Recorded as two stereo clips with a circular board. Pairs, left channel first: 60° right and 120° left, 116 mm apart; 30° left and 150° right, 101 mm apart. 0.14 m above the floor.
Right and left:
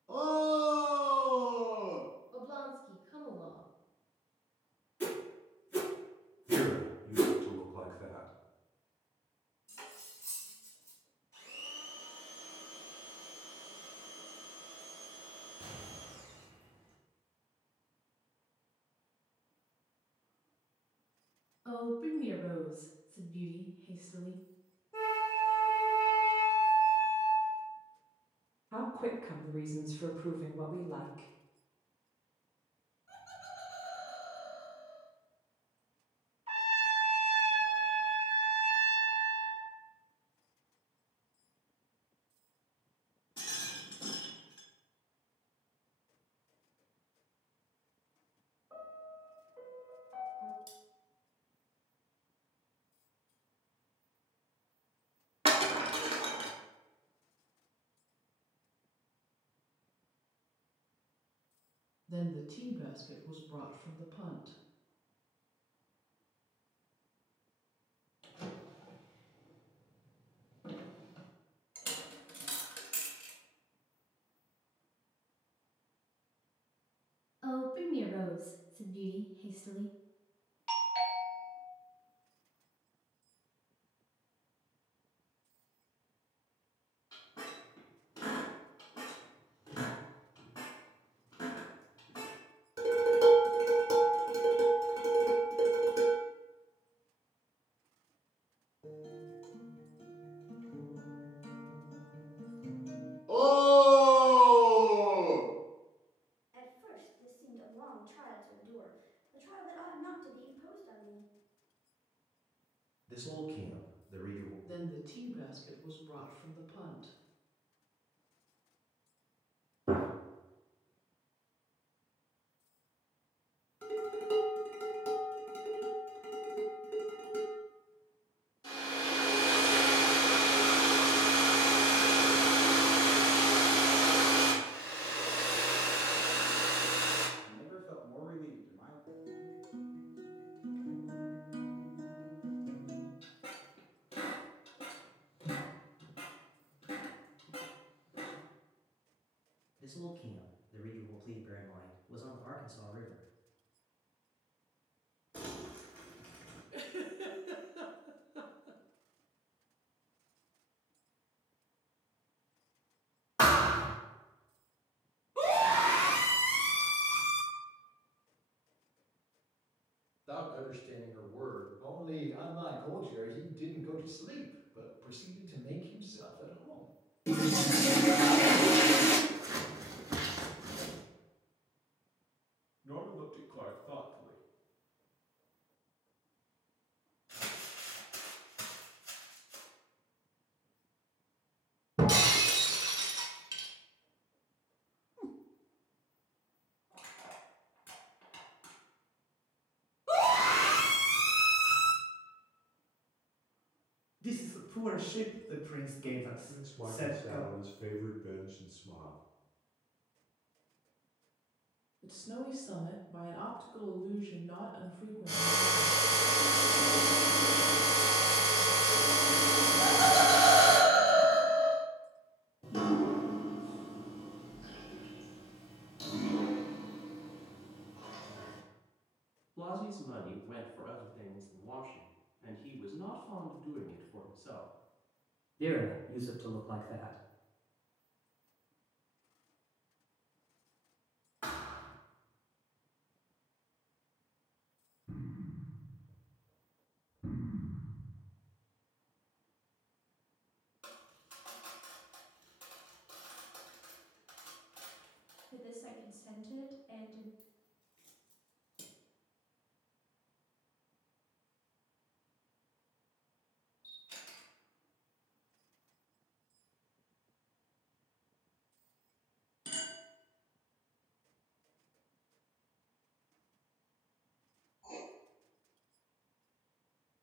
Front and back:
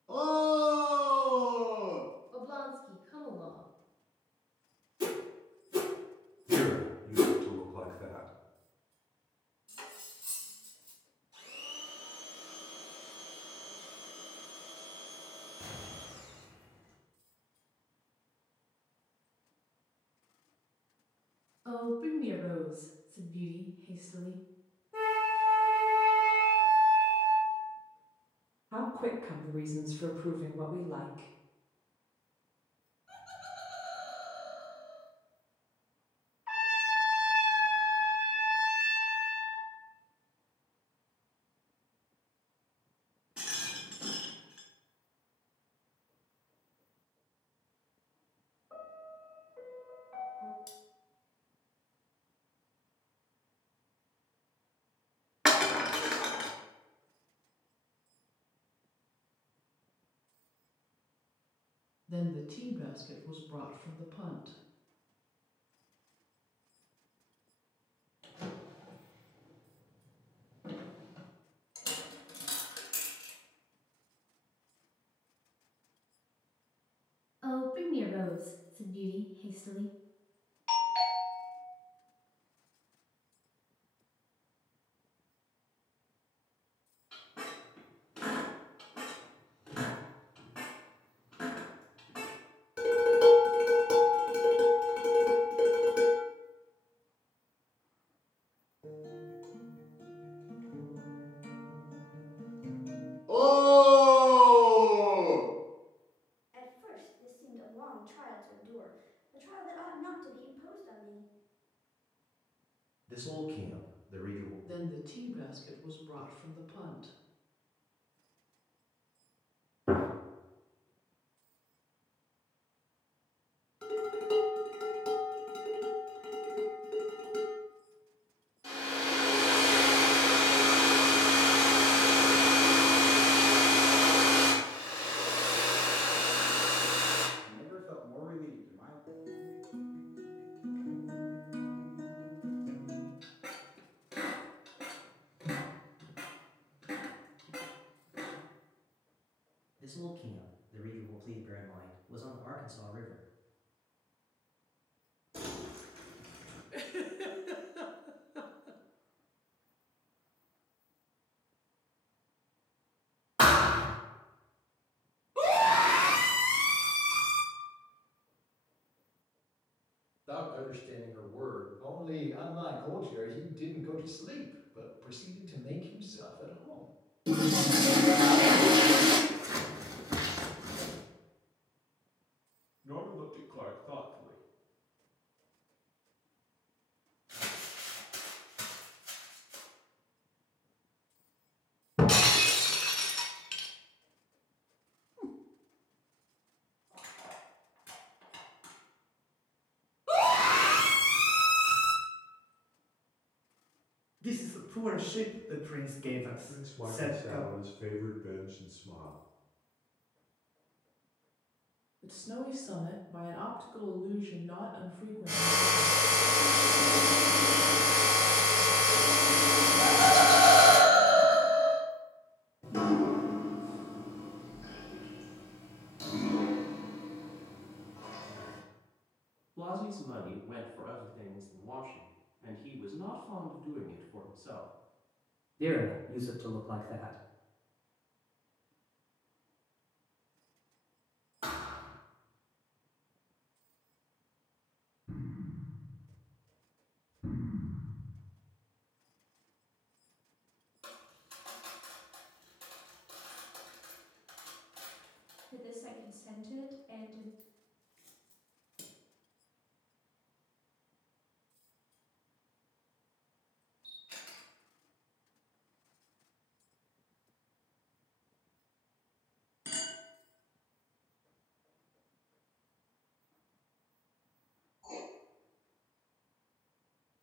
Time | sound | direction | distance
0.1 | a shout | 140° left | 1.5 m
2.3 | a woman speaking | 120° left | 1.3 m
5.0 | a whoosh | 130° right | 1.6 m
6.5 | a man speaking | 140° left | 1.1 m
9.7 | cutlery clinking | 125° right | 1.6 m
11.3 | a blender | 115° right | 1.4 m
15.6 | an explosion | 175° left | 1.3 m
21.6 | a woman speaking | 130° right | 1.5 m
24.9 | a flute | 95° right | 1.5 m
28.7 | a woman speaking | 175° left | 1.6 m
33.1 | laughter | 40° right | 1.1 m
36.5 | a trumpet | 130° left | 0.6 m
43.4 | a rattle | 75° right | 0.5 m
48.7 | a piano | 110° left | 0.9 m
50.7 | cutlery clinking | 120° left | 0.9 m
55.5 | breaking glass | 125° left | 0.6 m
62.1 | a woman speaking | 145° left | 1.3 m
68.2 | a drawer | 100° right | 1.8 m
71.8 | a dropped coin | 5° left | 0.8 m
77.4 | a woman speaking | 40° right | 1.4 m
80.7 | a doorbell | 5° right | 1.7 m
87.1 | a squeak | 50° right | 0.7 m
92.8 | dishes clattering | 140° left | 1.0 m
98.8 | a guitar | 40° right | 1.0 m
103.3 | a shout | 170° right | 1.2 m
106.5 | a woman speaking | 130° left | 1.1 m
113.1 | a man speaking | 170° left | 1.7 m
114.7 | a woman speaking | 70° right | 1.6 m
119.9 | a gunshot | 135° left | 0.8 m
123.8 | dishes clattering | 30° right | 0.7 m
128.6 | a hair dryer | 105° right | 1.4 m
134.6 | a hair dryer | 5° right | 0.8 m
137.4 | a man speaking | 100° right | 1.7 m
139.1 | a guitar | 160° left | 0.6 m
143.2 | a squeak | 65° right | 0.5 m
149.8 | a man speaking | 135° right | 1.8 m
155.3 | crumpling | 140° right | 1.3 m
156.7 | a giggle | 120° left | 0.5 m
163.4 | a thud | 115° right | 1.4 m
165.3 | a scream | 105° right | 1.2 m
170.3 | a man speaking | 165° right | 1.2 m
171.8 | a man speaking | 135° left | 1.2 m
177.3 | a toilet flushing | 125° right | 0.5 m
179.3 | scissors | 170° left | 0.6 m
182.8 | a man speaking | 175° right | 1.4 m
187.3 | crumpling | 110° right | 1.8 m
192.0 | breaking glass | 110° left | 0.6 m
195.2 | a cat meowing | 125° right | 1.1 m
196.9 | crushing | 110° right | 1.8 m
200.1 | a scream | 35° right | 1.1 m
204.2 | a man speaking | 80° right | 1.4 m
206.5 | a man speaking | 95° right | 2.0 m
212.0 | a woman speaking | 90° right | 1.9 m
215.3 | a drill | 100° right | 2.0 m
219.8 | laughter | 140° right | 1.9 m
222.6 | dripping | 30° right | 0.7 m
229.6 | a woman speaking | 130° right | 1.5 m
235.6 | a man speaking | 110° right | 1.4 m
241.4 | a thud | 135° right | 1.3 m
245.1 | an explosion | 75° right | 1.3 m
250.8 | a dropped coin | 160° right | 1.6 m
255.5 | a woman speaking | 115° right | 2.0 m
257.4 | scissors | 65° right | 1.4 m
263.8 | a camera shutter | 150° left | 1.6 m
269.6 | a clink | 155° left | 1.2 m
274.8 | writing | 100° right | 1.7 m